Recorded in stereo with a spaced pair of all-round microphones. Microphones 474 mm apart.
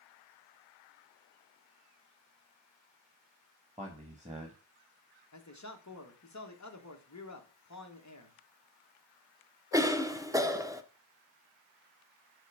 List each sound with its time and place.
3.8 s a man speaking: 15° right (ahead or behind), 1.1 m
5.3 s a man speaking: 35° left (ahead or behind), 1.2 m
9.7 s a cough: 5° right (ahead or behind), 0.6 m